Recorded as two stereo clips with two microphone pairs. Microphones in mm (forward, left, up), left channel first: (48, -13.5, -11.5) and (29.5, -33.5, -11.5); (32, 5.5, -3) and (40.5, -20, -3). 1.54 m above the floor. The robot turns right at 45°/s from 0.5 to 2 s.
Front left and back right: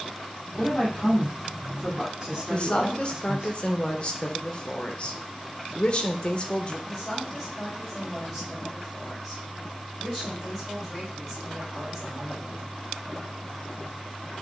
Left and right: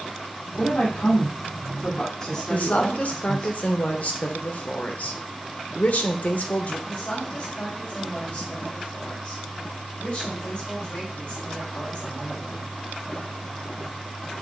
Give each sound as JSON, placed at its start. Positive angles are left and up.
{"t": 0.6, "sound": "a woman speaking", "azimuth_deg": 110, "distance_m": 1.4}
{"t": 2.5, "sound": "a woman speaking", "azimuth_deg": 95, "distance_m": 0.7}
{"t": 6.9, "sound": "a woman speaking", "azimuth_deg": 125, "distance_m": 3.0}